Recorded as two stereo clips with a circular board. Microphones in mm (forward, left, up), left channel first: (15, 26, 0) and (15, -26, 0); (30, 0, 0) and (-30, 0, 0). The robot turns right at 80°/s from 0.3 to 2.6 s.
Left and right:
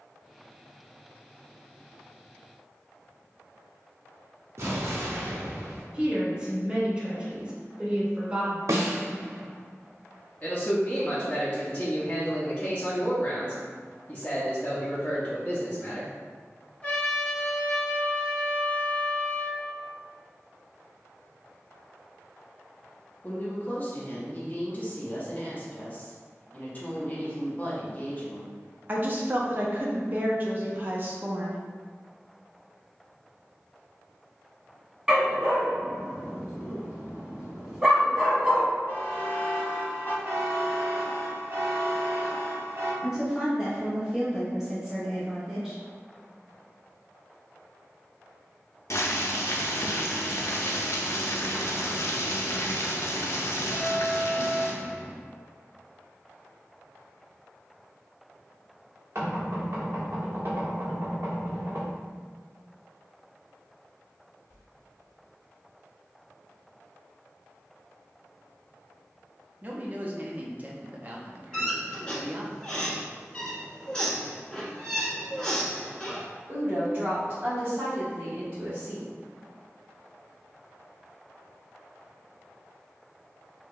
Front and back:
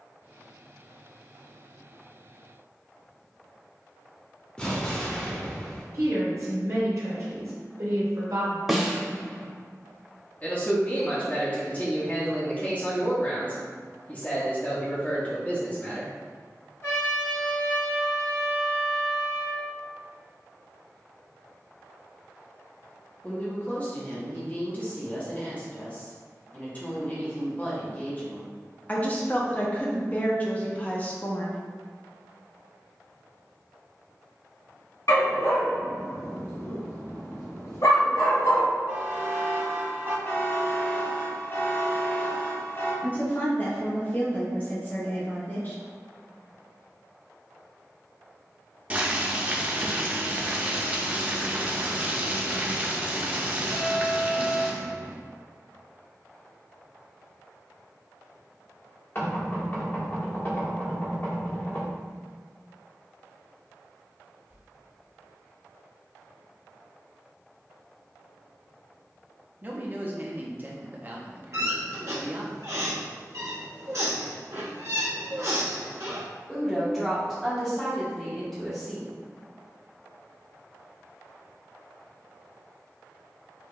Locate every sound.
4.6 s an explosion: 75° right, 0.9 m
5.9 s a woman speaking: 160° right, 1.7 m
8.7 s a snare drum: 95° right, 0.9 m
10.4 s a man speaking: 40° left, 0.7 m
16.8 s a trumpet: 30° left, 1.3 m
23.2 s a woman speaking: 50° left, 1.2 m
28.9 s a woman speaking: 55° right, 0.7 m
35.1 s a dog barking: 15° right, 1.2 m
38.9 s a buzzer: 140° left, 1.7 m
40.2 s a buzzer: 45° right, 1.4 m
43.0 s a woman speaking: 20° right, 0.8 m
48.9 s boiling: 115° left, 0.6 m
53.7 s an alarm: 135° right, 0.6 m
59.1 s knocking: 50° right, 1.0 m
64.5 s a whoosh: 140° right, 1.1 m
69.6 s a man speaking: 135° right, 0.6 m
71.5 s a squeak: 160° left, 1.2 m
76.5 s a woman speaking: 75° right, 1.1 m